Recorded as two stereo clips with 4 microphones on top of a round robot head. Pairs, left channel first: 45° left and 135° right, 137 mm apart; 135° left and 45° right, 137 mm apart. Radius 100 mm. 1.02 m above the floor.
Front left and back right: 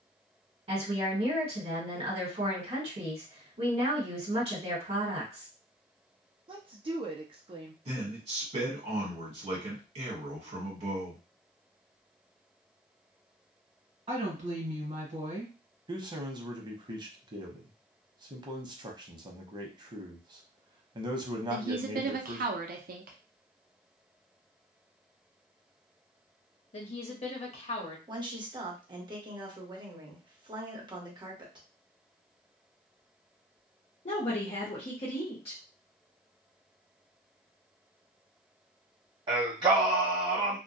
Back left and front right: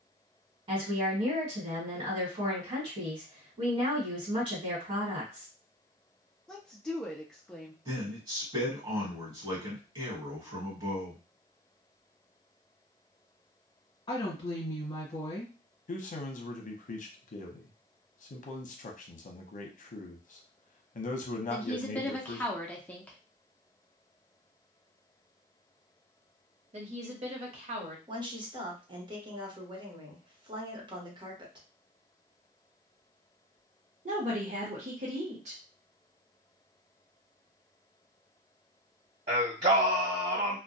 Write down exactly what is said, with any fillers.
As we are nearer to them than other foreign countries, we now use much of their products. Let's do it, exclaimed. Then it sped onwards like an arrow from a bow. I don't blame you, my boy. Two sermons were to be preached daily, simple instructions on the great truths, and those who had not then yet he's a made bit of a first... coward, I think. Then he's a bit of a coward. Once she stopped, and taking off her wedding ring, flung it upon the carpet. Nobody had what he could eat. I got him!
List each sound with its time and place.
0.7 s a woman speaking: 95° right, 1.3 m
6.5 s a woman speaking: 140° right, 0.5 m
7.8 s a man speaking: 95° right, 1.4 m
14.1 s a woman speaking: 175° right, 1.1 m
15.9 s a man speaking: 165° left, 0.7 m
21.5 s a woman speaking: 145° right, 0.6 m
26.7 s a woman speaking: straight ahead, 1.0 m
28.1 s a woman speaking: 90° right, 1.1 m
34.0 s a woman speaking: 5° right, 0.9 m
39.3 s singing: 85° right, 1.5 m